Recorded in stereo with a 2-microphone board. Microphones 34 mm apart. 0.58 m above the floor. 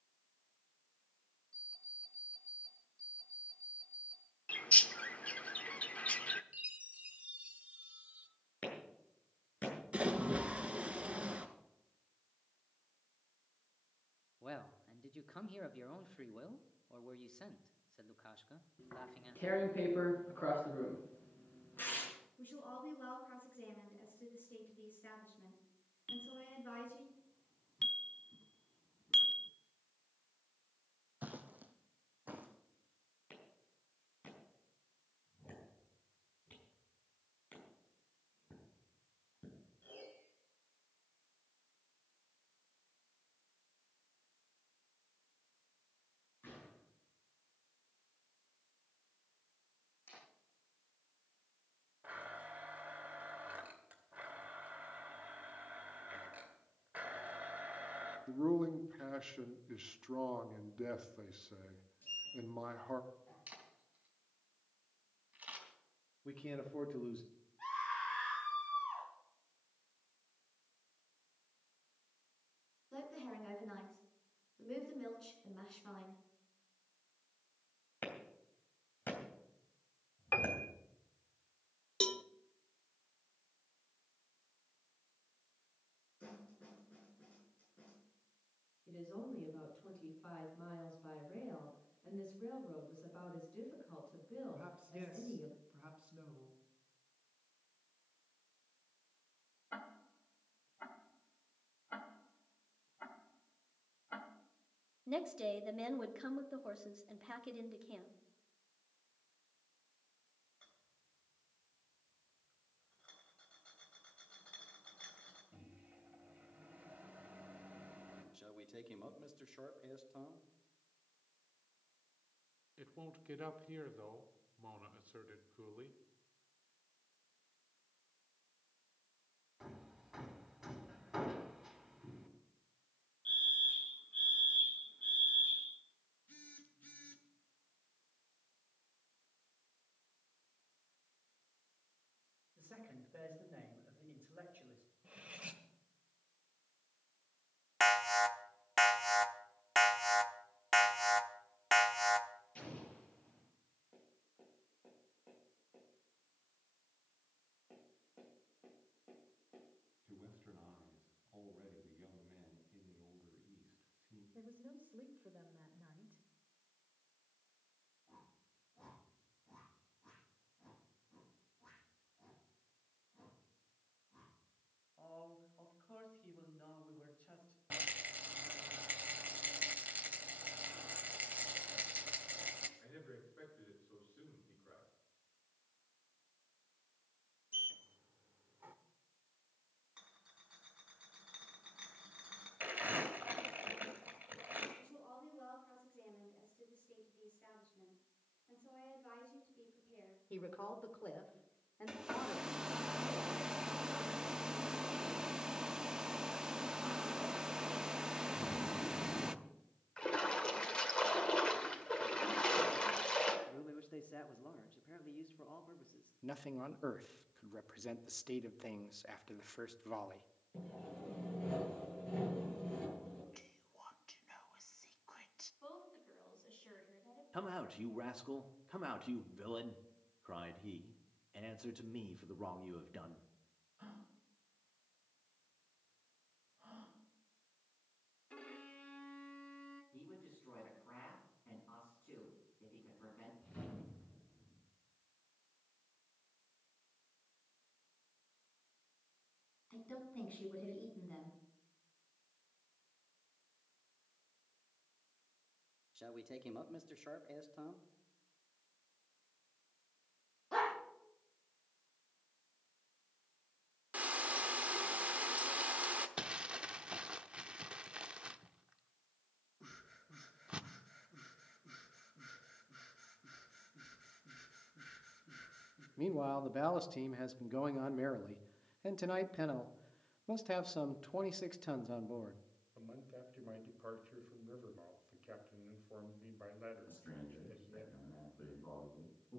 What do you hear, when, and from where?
1.5 s an alarm clock: 20° left (ahead or behind), 4 m
4.5 s a bird: 45° left (ahead or behind), 0.6 m
6.5 s a chime: 45° right (ahead or behind), 1.6 m
8.6 s a clap: 45° left (ahead or behind), 7.5 m
9.9 s a splash: 40° right (ahead or behind), 1.5 m
14.4 s a man speaking: 20° left (ahead or behind), 0.7 m
18.8 s tearing paper: 85° left, 4 m
22.4 s a woman speaking: 65° left (ahead or behind), 8.5 m
26.1 s a bell: 20° left (ahead or behind), 0.8 m
31.2 s footsteps: 55° right (ahead or behind), 1.4 m; by 32.5 s 60° right (ahead or behind), 2 m
33.3 s a clap: 45° left (ahead or behind), 5.5 m
39.8 s a piano: 80° left, 6.5 m
46.4 s a gunshot: 75° left (ahead or behind), 9 m
50.1 s a camera shutter: 70° left (ahead or behind), 7.5 m
52.0 s a blender: 50° right (ahead or behind), 2.5 m
58.3 s a man speaking: 20° right (ahead or behind), 0.9 m
62.0 s a sliding door: 60° left (ahead or behind), 5.5 m
63.5 s a camera shutter: 50° right (ahead or behind), 3.5 m
66.2 s a man speaking: 35° left (ahead or behind), 1.2 m
67.6 s a scream: 35° left (ahead or behind), 4.5 m
72.9 s a woman speaking: 15° left (ahead or behind), 6.5 m
78.0 s a clap: 75° left (ahead or behind), 3 m
80.3 s a piano: 60° left (ahead or behind), 0.9 m
82.0 s a cowbell: 25° left (ahead or behind), 0.6 m
86.2 s a snare drum: 40° left (ahead or behind), 7 m
88.9 s a woman speaking: 35° left (ahead or behind), 6.5 m
94.5 s a man speaking: 35° right (ahead or behind), 4.5 m
99.7 s ticking: 55° left (ahead or behind), 1.9 m
105.1 s a woman speaking: 20° right (ahead or behind), 1.3 m
110.6 s a rattle: 35° left (ahead or behind), 3.5 m
115.5 s a microwave: 50° right (ahead or behind), 3 m
118.3 s a man speaking: 15° right (ahead or behind), 1.6 m
122.8 s a man speaking: 50° right (ahead or behind), 1.3 m
129.6 s hammering: 10° right (ahead or behind), 2.5 m
133.2 s a fire alarm: 40° left (ahead or behind), 6 m
136.3 s a phone buzzing: 60° left (ahead or behind), 1.4 m
142.6 s a man speaking: 60° right (ahead or behind), 3 m
145.0 s cutlery clinking: 40° right (ahead or behind), 1.5 m
147.8 s an alarm: 5° left (ahead or behind), 1.1 m
152.6 s an explosion: 40° left (ahead or behind), 7 m
153.9 s tapping: 25° left (ahead or behind), 8.5 m
160.1 s a man speaking: 65° right (ahead or behind), 3.5 m
164.3 s a woman speaking: 65° right (ahead or behind), 1.8 m
168.1 s a whoosh: 25° left (ahead or behind), 9 m
175.0 s a man speaking: 45° left (ahead or behind), 4 m
177.7 s a rattle: 65° right (ahead or behind), 0.9 m
182.8 s a man speaking: 65° left (ahead or behind), 8.5 m
187.5 s a sliding door: 75° right (ahead or behind), 0.9 m
190.0 s a rattle: 25° right (ahead or behind), 4.5 m
192.6 s crumpling: 65° right (ahead or behind), 3 m
194.8 s a woman speaking: 40° left (ahead or behind), 8.5 m
200.3 s a woman speaking: 55° left (ahead or behind), 1.6 m
201.9 s a hair dryer: 20° right (ahead or behind), 0.7 m
208.3 s a zipper: 85° left, 2.5 m
210.0 s a splash: 30° left (ahead or behind), 2 m
213.5 s a man speaking: 50° left (ahead or behind), 0.9 m
216.2 s a man speaking: 5° left (ahead or behind), 0.6 m
220.5 s sawing: 25° left (ahead or behind), 8.5 m
223.3 s whispering: 10° left (ahead or behind), 0.7 m
225.6 s a woman speaking: 35° left (ahead or behind), 4 m
227.3 s a man speaking: 20° right (ahead or behind), 0.9 m
233.8 s a gasp: 50° right (ahead or behind), 3 m
238.3 s a violin: 40° left (ahead or behind), 1.4 m
239.9 s a man speaking: 70° left (ahead or behind), 7 m
243.4 s a whoosh: 40° left (ahead or behind), 7.5 m
249.7 s a woman speaking: 45° left (ahead or behind), 6.5 m
255.9 s a man speaking: 15° right (ahead or behind), 0.9 m
260.5 s a dog barking: 20° left (ahead or behind), 5.5 m
263.9 s frying: 50° right (ahead or behind), 0.9 m
266.2 s crumpling: 35° right (ahead or behind), 0.6 m
269.6 s breathing: 10° left (ahead or behind), 3 m
276.0 s a man speaking: 15° left (ahead or behind), 0.7 m
282.8 s a man speaking: 30° right (ahead or behind), 2.5 m
286.9 s a man speaking: 75° left (ahead or behind), 6 m